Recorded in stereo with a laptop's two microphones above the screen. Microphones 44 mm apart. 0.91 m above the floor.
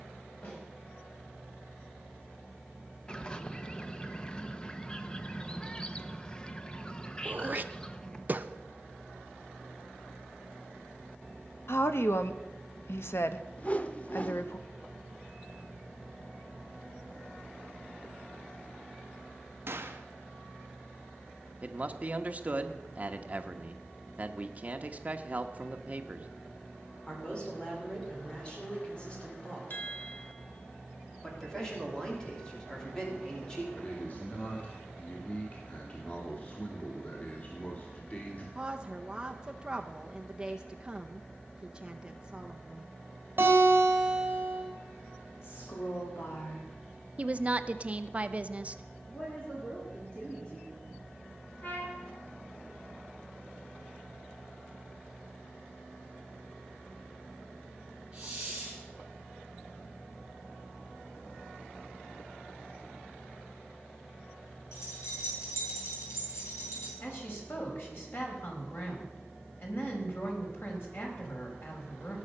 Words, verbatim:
How do you, um, he said, and the report. It must be understood, added Everdene, that we can't expect help from the papers. Our most elaborate and rationally consistent thought. But professional wine tasters are forbidden, ain't it, Chief? But it is not unique and novel swindle that is most dangerous. Cause her lots of trouble in the days to come, he chanted solemnly. Scroll guard. He was not detained by business. What is the world continuing to you? As she spoke, she spat upon the ground, and then, drawing the prince after her out of the room,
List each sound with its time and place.
0.4 s a snare drum: 50° left (ahead or behind), 4.5 m
3.1 s a bird: 20° left (ahead or behind), 0.7 m
7.2 s throat clearing: 40° right (ahead or behind), 0.5 m
11.7 s a woman speaking: 65° left (ahead or behind), 0.7 m
13.6 s a whoosh: 30° left (ahead or behind), 0.6 m
19.7 s a gunshot: 60° right (ahead or behind), 0.9 m
21.6 s a man speaking: 30° right (ahead or behind), 0.9 m
27.1 s a man speaking: 20° left (ahead or behind), 2.5 m
29.7 s a chime: 45° left (ahead or behind), 0.8 m
31.2 s a man speaking: 10° left (ahead or behind), 2.5 m
33.7 s a man speaking: 35° left (ahead or behind), 2.5 m
38.5 s a woman speaking: 15° right (ahead or behind), 0.7 m
43.4 s a guitar: 50° right (ahead or behind), 3 m
45.4 s a woman speaking: 75° left (ahead or behind), 1.9 m
47.2 s a woman speaking: 30° right (ahead or behind), 0.5 m
49.1 s a woman speaking: 20° left (ahead or behind), 2 m
51.6 s a trumpet: 40° left (ahead or behind), 3 m
58.1 s a hiss: 25° right (ahead or behind), 3 m
64.7 s keys jangling: 85° left, 4.5 m
67.0 s a woman speaking: 55° left (ahead or behind), 4.5 m